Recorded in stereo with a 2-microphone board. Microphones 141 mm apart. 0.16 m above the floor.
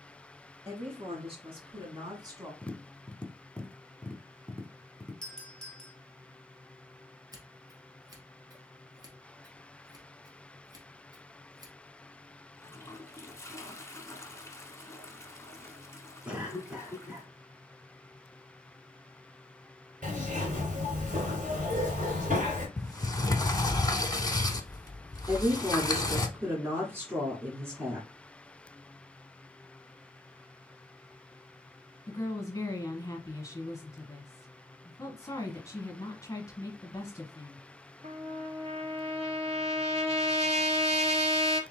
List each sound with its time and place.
0.7 s a woman speaking: 50° right (ahead or behind), 2.5 m; by 2.5 s 20° right (ahead or behind), 1.7 m
2.6 s tapping: 5° left (ahead or behind), 0.8 m
5.2 s a doorbell: 5° left (ahead or behind), 1.7 m
7.3 s scissors: 25° right (ahead or behind), 1.6 m
12.6 s a toilet flushing: 20° left (ahead or behind), 0.7 m
16.2 s a cough: 5° right (ahead or behind), 1.1 m
20.0 s a zipper: 65° right (ahead or behind), 3 m
22.8 s a sliding door: 25° left (ahead or behind), 0.6 m
25.3 s a woman speaking: 15° right (ahead or behind), 2.5 m
32.1 s a woman speaking: 20° left (ahead or behind), 1.2 m
38.0 s a trumpet: 45° right (ahead or behind), 0.6 m